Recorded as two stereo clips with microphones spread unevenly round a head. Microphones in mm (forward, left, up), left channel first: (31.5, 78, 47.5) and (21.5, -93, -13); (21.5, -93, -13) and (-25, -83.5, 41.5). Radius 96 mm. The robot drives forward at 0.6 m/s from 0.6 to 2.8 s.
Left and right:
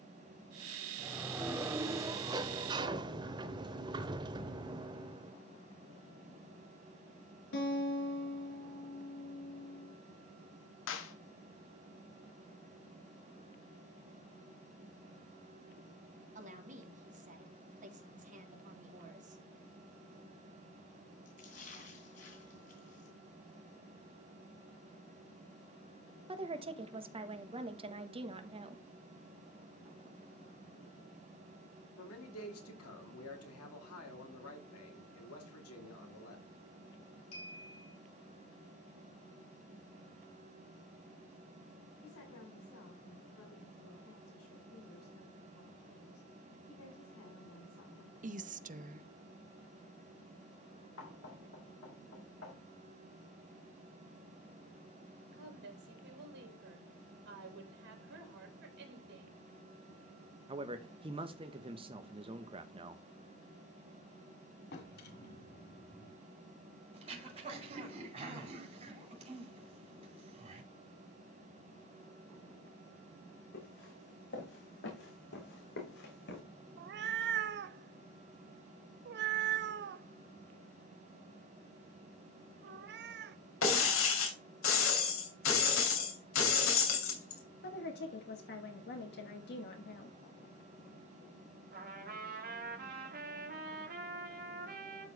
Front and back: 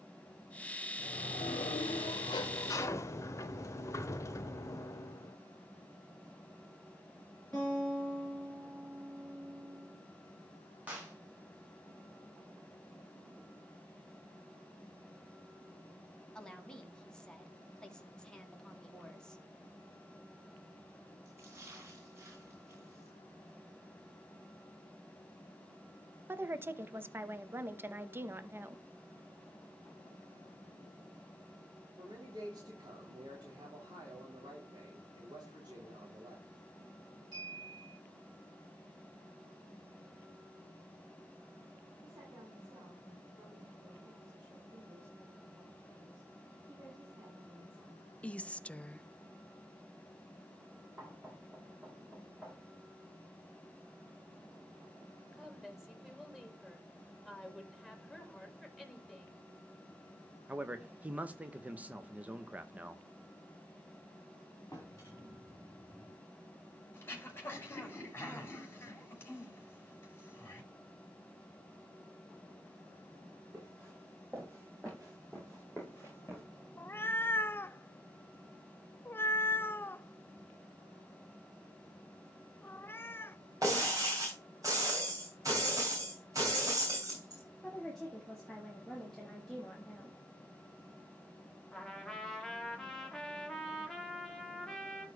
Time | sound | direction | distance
1.0 | a sliding door | straight ahead | 1.1 m
7.5 | a guitar | 80° left | 3.5 m
10.9 | a clap | 75° left | 1.6 m
16.4 | a woman speaking | 60° right | 2.5 m
21.2 | a splash | 135° left | 3 m
26.3 | a woman speaking | 100° right | 1.1 m
32.0 | a man speaking | 100° left | 3 m
37.3 | a clink | 105° left | 6 m
42.0 | a woman speaking | 95° left | 6 m
48.2 | a woman speaking | 55° right | 0.7 m
51.0 | knocking | 80° left | 3 m
55.3 | a woman speaking | 95° right | 4 m
60.5 | a man speaking | 80° right | 0.9 m
64.7 | a drawer | 75° left | 2 m
66.9 | throat clearing | 40° right | 5 m
73.5 | footsteps | 95° left | 4 m
76.8 | a cat meowing | 65° right | 0.6 m
83.6 | breaking glass | 105° left | 3 m
87.6 | a woman speaking | 55° left | 1.2 m
91.7 | a trumpet | 75° right | 2 m